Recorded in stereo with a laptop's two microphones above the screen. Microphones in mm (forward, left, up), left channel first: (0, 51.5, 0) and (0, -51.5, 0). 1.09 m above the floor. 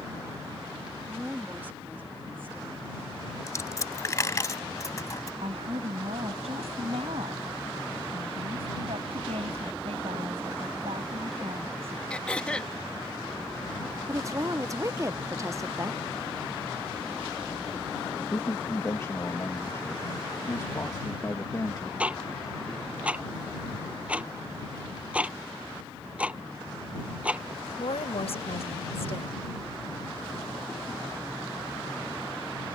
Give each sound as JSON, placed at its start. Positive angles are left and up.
{"t": 1.1, "sound": "a woman speaking", "side_deg": -20}
{"t": 3.5, "sound": "a dropped coin", "side_deg": 30}
{"t": 5.4, "sound": "a woman speaking", "side_deg": -85}
{"t": 12.1, "sound": "throat clearing", "side_deg": 10}
{"t": 14.1, "sound": "a woman speaking", "side_deg": -30}
{"t": 18.3, "sound": "a man speaking", "side_deg": 30}
{"t": 22.0, "sound": "ticking", "side_deg": -10}
{"t": 27.8, "sound": "a woman speaking", "side_deg": 85}